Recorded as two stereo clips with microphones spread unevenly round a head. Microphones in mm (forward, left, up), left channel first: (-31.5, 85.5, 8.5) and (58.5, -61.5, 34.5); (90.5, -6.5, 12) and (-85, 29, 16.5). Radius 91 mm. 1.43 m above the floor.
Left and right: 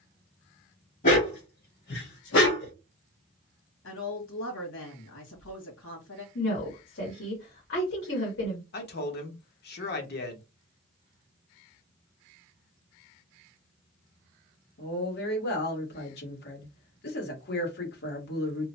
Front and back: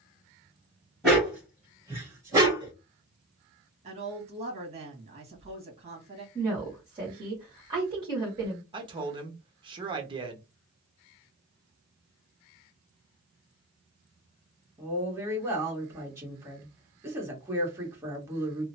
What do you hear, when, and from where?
1.0 s a dog barking: 80° left, 3 m; by 2.7 s 105° left, 2.5 m
3.8 s a woman speaking: 110° left, 1.9 m
6.3 s a woman speaking: 100° left, 1.9 m
8.7 s a man speaking: 105° left, 1.1 m
14.8 s a woman speaking: 90° left, 1.5 m